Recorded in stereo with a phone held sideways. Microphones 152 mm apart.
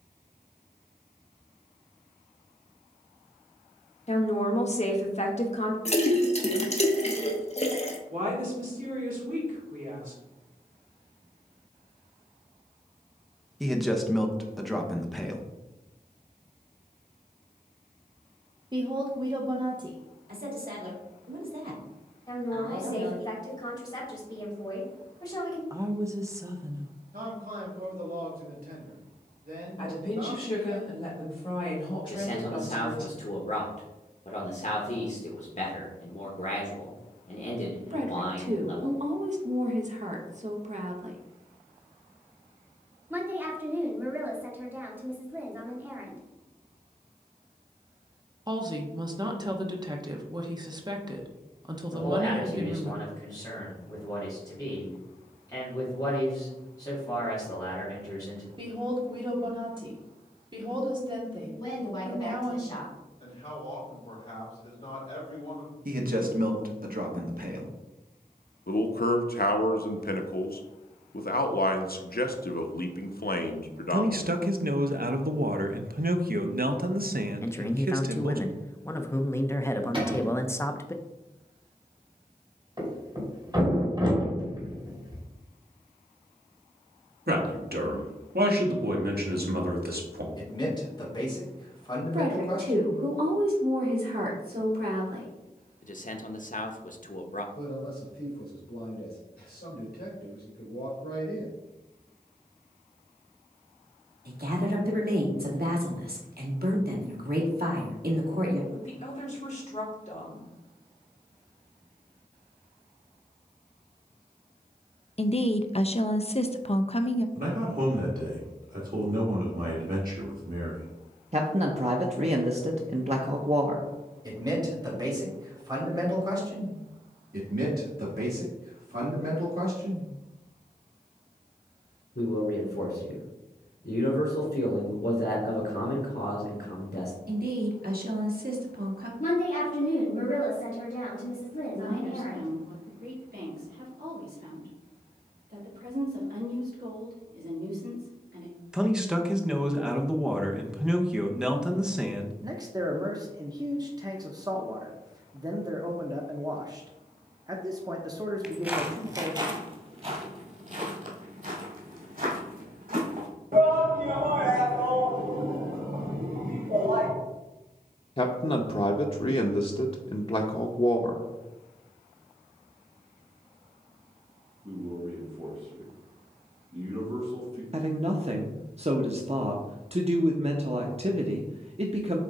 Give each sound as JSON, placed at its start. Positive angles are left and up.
{"t": 4.1, "sound": "a woman speaking", "side_deg": 45, "distance_m": 1.3}
{"t": 5.8, "sound": "a splash", "side_deg": 45, "distance_m": 1.0}
{"t": 8.1, "sound": "a woman speaking", "side_deg": -60, "distance_m": 3.0}
{"t": 13.6, "sound": "a man speaking", "side_deg": 0, "distance_m": 1.0}
{"t": 18.7, "sound": "a woman speaking", "side_deg": -30, "distance_m": 0.8}
{"t": 20.3, "sound": "a woman speaking", "side_deg": -65, "distance_m": 2.5}
{"t": 22.3, "sound": "a woman speaking", "side_deg": 25, "distance_m": 3.5}
{"t": 25.7, "sound": "a woman speaking", "side_deg": -20, "distance_m": 0.7}
{"t": 27.1, "sound": "a man speaking", "side_deg": -70, "distance_m": 3.0}
{"t": 29.8, "sound": "a woman speaking", "side_deg": 30, "distance_m": 1.6}
{"t": 32.0, "sound": "a man speaking", "side_deg": 50, "distance_m": 1.3}
{"t": 37.9, "sound": "a woman speaking", "side_deg": -45, "distance_m": 1.2}
{"t": 43.1, "sound": "a woman speaking", "side_deg": -10, "distance_m": 1.8}
{"t": 48.5, "sound": "a woman speaking", "side_deg": -25, "distance_m": 0.9}
{"t": 51.9, "sound": "a man speaking", "side_deg": 20, "distance_m": 2.0}
{"t": 58.6, "sound": "a woman speaking", "side_deg": -30, "distance_m": 2.0}
{"t": 61.6, "sound": "a woman speaking", "side_deg": 30, "distance_m": 3.5}
{"t": 63.2, "sound": "a man speaking", "side_deg": 40, "distance_m": 3.5}
{"t": 65.8, "sound": "a man speaking", "side_deg": -65, "distance_m": 1.3}
{"t": 68.7, "sound": "a man speaking", "side_deg": 70, "distance_m": 0.7}
{"t": 73.9, "sound": "a man speaking", "side_deg": -70, "distance_m": 0.7}
{"t": 77.4, "sound": "a man speaking", "side_deg": 15, "distance_m": 0.5}
{"t": 79.9, "sound": "a cupboard door", "side_deg": -30, "distance_m": 1.8}
{"t": 82.8, "sound": "a thud", "side_deg": -25, "distance_m": 2.5}
{"t": 87.3, "sound": "a man speaking", "side_deg": -80, "distance_m": 1.5}
{"t": 90.3, "sound": "a man speaking", "side_deg": 25, "distance_m": 2.5}
{"t": 92.1, "sound": "a woman speaking", "side_deg": -80, "distance_m": 2.5}
{"t": 95.8, "sound": "a man speaking", "side_deg": 55, "distance_m": 0.8}
{"t": 97.5, "sound": "a man speaking", "side_deg": 80, "distance_m": 2.5}
{"t": 104.2, "sound": "a woman speaking", "side_deg": -75, "distance_m": 2.0}
{"t": 108.7, "sound": "a woman speaking", "side_deg": 45, "distance_m": 3.0}
{"t": 115.2, "sound": "a woman speaking", "side_deg": 40, "distance_m": 0.5}
{"t": 117.3, "sound": "a man speaking", "side_deg": -65, "distance_m": 1.6}
{"t": 121.3, "sound": "a man speaking", "side_deg": -40, "distance_m": 0.7}
{"t": 124.2, "sound": "a man speaking", "side_deg": -25, "distance_m": 2.5}
{"t": 127.3, "sound": "a man speaking", "side_deg": -70, "distance_m": 1.5}
{"t": 132.2, "sound": "a man speaking", "side_deg": 85, "distance_m": 2.5}
{"t": 137.3, "sound": "a woman speaking", "side_deg": -70, "distance_m": 1.6}
{"t": 139.2, "sound": "a woman speaking", "side_deg": 60, "distance_m": 1.9}
{"t": 141.7, "sound": "a woman speaking", "side_deg": -75, "distance_m": 2.5}
{"t": 148.7, "sound": "a man speaking", "side_deg": -5, "distance_m": 1.0}
{"t": 152.4, "sound": "a man speaking", "side_deg": -25, "distance_m": 0.8}
{"t": 158.4, "sound": "footsteps", "side_deg": -5, "distance_m": 1.1}
{"t": 163.5, "sound": "a shout", "side_deg": -60, "distance_m": 1.4}
{"t": 168.2, "sound": "a man speaking", "side_deg": 35, "distance_m": 0.6}
{"t": 174.6, "sound": "a man speaking", "side_deg": -40, "distance_m": 1.6}
{"t": 177.7, "sound": "a man speaking", "side_deg": -40, "distance_m": 0.7}